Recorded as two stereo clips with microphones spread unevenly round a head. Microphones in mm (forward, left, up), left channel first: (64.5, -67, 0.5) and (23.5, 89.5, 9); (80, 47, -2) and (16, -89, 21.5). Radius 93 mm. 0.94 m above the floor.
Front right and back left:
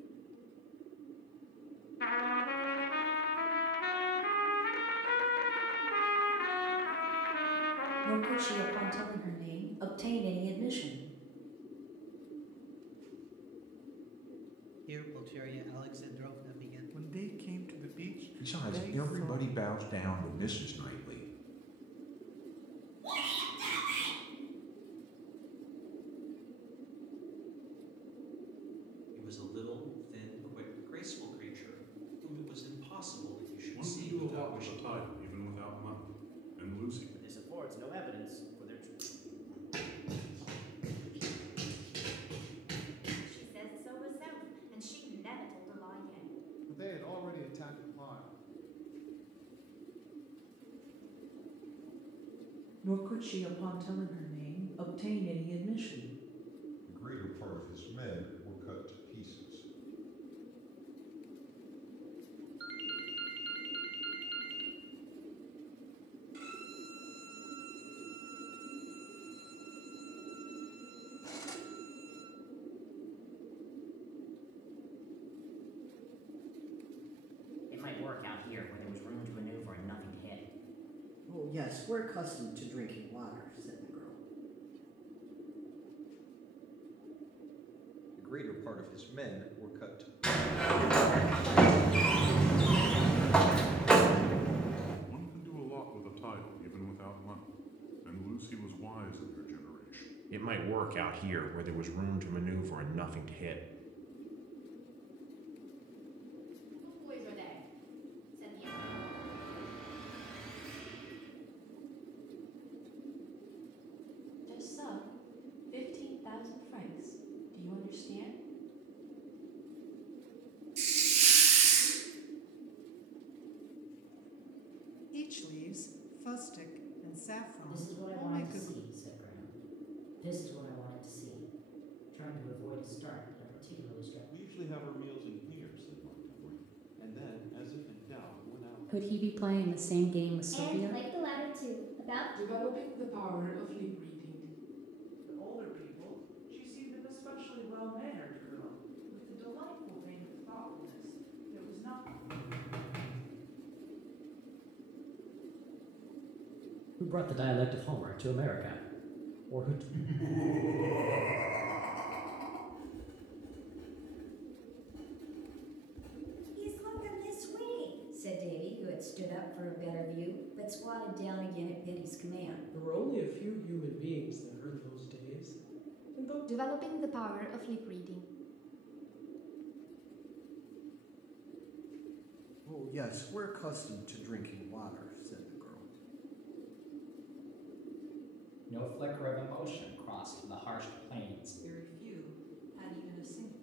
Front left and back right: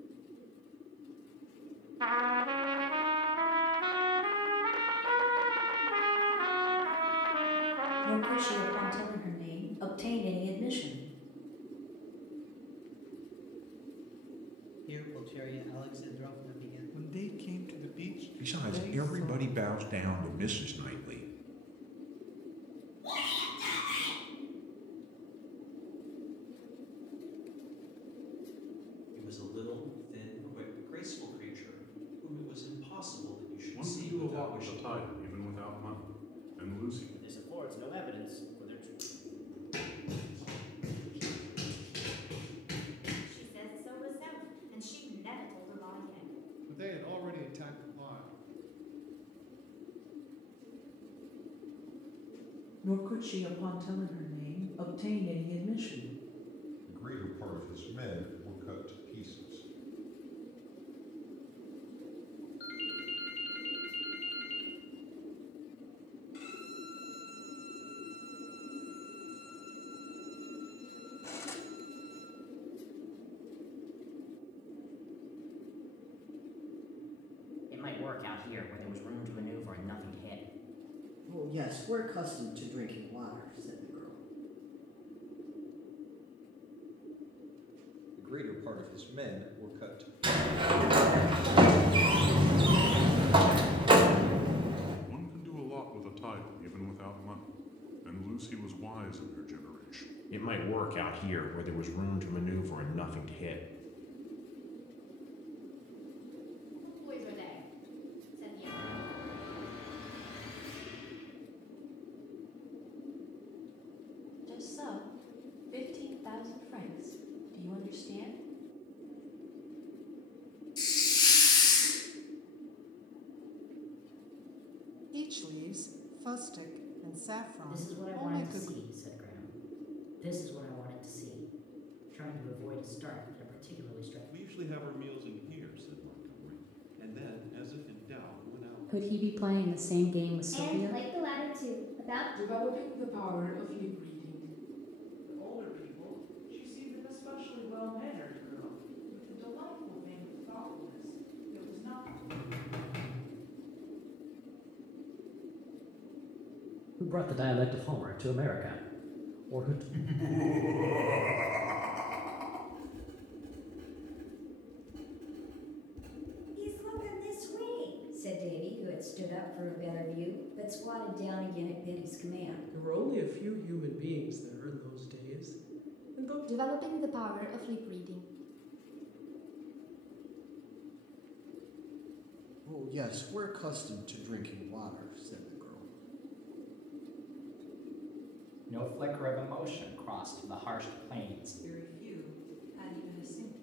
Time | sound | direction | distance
2.0 | a trumpet | 60° right | 0.6 m
8.0 | a woman speaking | 35° left | 3.5 m
14.9 | a man speaking | 110° left | 0.9 m
16.9 | a man speaking | 25° left | 0.9 m
18.4 | a man speaking | 125° right | 0.7 m
23.0 | a shout | 65° left | 4 m
29.1 | a man speaking | 90° left | 2.5 m
33.7 | a man speaking | 155° left | 1.2 m
37.1 | a man speaking | 40° left | 1.1 m
39.0 | footsteps | 25° left | 2 m
43.3 | a woman speaking | 20° left | 3 m
46.7 | a man speaking | 135° right | 0.8 m
52.8 | a woman speaking | 15° left | 1.3 m
56.9 | a man speaking | 10° right | 3.5 m
62.6 | a ringtone | 110° left | 1.1 m
66.3 | a violin | 85° left | 4 m
71.2 | cutlery clinking | 10° right | 1.0 m
77.7 | a man speaking | 5° right | 1.6 m
81.3 | a man speaking | 175° right | 0.9 m
88.2 | a man speaking | 155° right | 0.9 m
90.2 | a sliding door | 150° right | 0.7 m
95.1 | a man speaking | 10° right | 0.8 m
100.3 | a man speaking | 90° left | 0.8 m
106.8 | a woman speaking | 75° left | 4 m
108.6 | a chime | 15° left | 3.5 m
114.5 | a woman speaking | 5° right | 2.5 m
120.8 | a hiss | 90° left | 0.9 m
125.1 | a woman speaking | 55° right | 0.7 m
127.7 | a man speaking | 15° right | 3.5 m
134.3 | a man speaking | 140° right | 0.8 m
138.9 | a woman speaking | 170° left | 0.7 m
140.5 | a woman speaking | 160° left | 1.1 m
142.3 | a woman speaking | 70° left | 3.5 m
145.3 | a woman speaking | 40° left | 4 m
152.1 | knocking | 30° left | 2 m
157.0 | a man speaking | 165° left | 0.6 m
159.9 | laughter | 25° right | 1.8 m
162.7 | writing | 155° right | 1.0 m
166.6 | a woman speaking | 105° left | 3.5 m
172.7 | a woman speaking | 135° right | 1.0 m
176.5 | a woman speaking | 150° right | 0.8 m
182.7 | a man speaking | 115° right | 0.7 m
188.7 | a man speaking | 35° right | 1.8 m
191.6 | a woman speaking | 50° left | 3 m